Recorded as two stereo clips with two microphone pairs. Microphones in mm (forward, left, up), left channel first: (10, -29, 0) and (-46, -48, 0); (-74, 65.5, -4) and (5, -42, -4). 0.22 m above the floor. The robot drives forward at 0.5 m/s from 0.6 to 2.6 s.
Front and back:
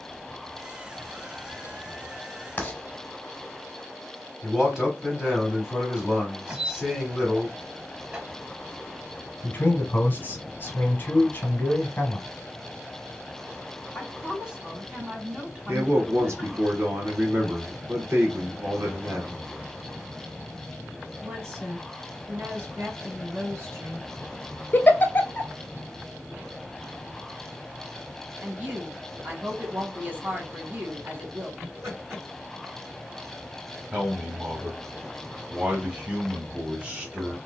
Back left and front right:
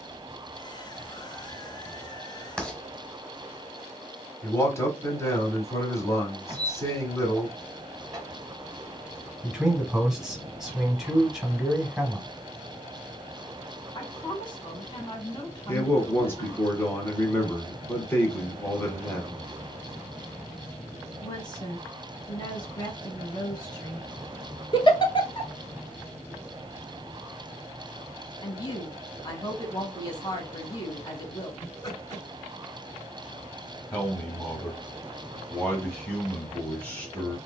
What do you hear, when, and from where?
2.6 s writing: 55° left, 1.2 m
4.4 s a man speaking: 145° left, 1.5 m
6.5 s a squeak: 105° right, 0.9 m
9.4 s a man speaking: 30° left, 1.2 m
13.9 s a woman speaking: 135° left, 1.6 m
15.7 s a man speaking: 165° right, 1.5 m
21.2 s a woman speaking: 175° left, 2 m
24.7 s a giggle: 80° left, 0.6 m
28.4 s a woman speaking: 165° left, 1.4 m
31.6 s laughter: 170° right, 3 m
33.9 s a man speaking: straight behind, 1.2 m